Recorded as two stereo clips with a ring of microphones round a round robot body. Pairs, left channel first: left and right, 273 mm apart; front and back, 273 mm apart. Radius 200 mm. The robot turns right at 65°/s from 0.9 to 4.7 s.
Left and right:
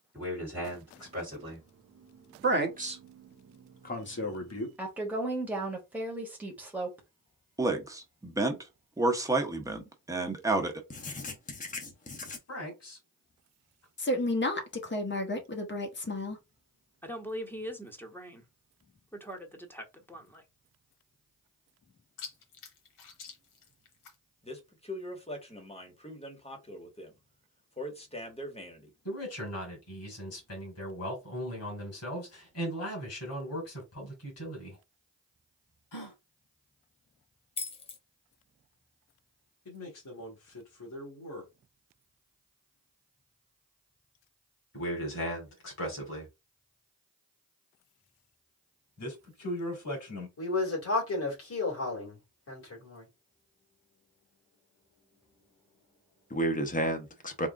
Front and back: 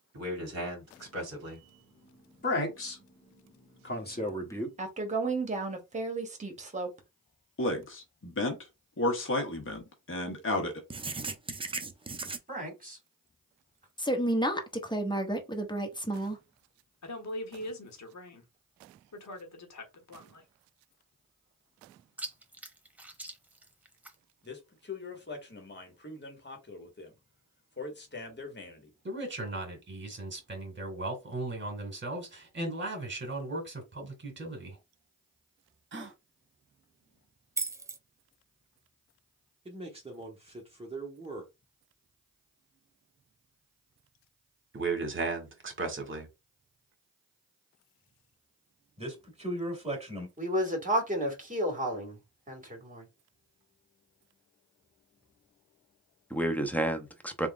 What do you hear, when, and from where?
0.1 s a man speaking: 170° right, 2 m; by 1.7 s 120° right, 2 m
2.4 s a man speaking: 55° right, 1.6 m; by 4.7 s 90° left, 1.6 m
4.8 s a woman speaking: 165° right, 1.1 m
7.6 s a man speaking: 15° right, 1.2 m
10.9 s writing: 120° left, 0.7 m
12.5 s a man speaking: 120° left, 2.5 m
14.0 s a woman speaking: 65° left, 1.3 m
17.0 s a woman speaking: 5° left, 1.3 m
22.2 s chewing: 95° left, 0.9 m
24.4 s a man speaking: 30° left, 1.6 m
29.1 s a man speaking: 130° left, 2 m
35.9 s a gasp: 130° left, 1.4 m
37.6 s keys jangling: 115° left, 0.5 m
39.6 s a man speaking: 110° left, 1.4 m
44.7 s a man speaking: 135° left, 1.6 m
49.0 s a man speaking: 115° left, 2 m
50.4 s a man speaking: 120° left, 2 m
56.3 s a man speaking: 80° left, 0.8 m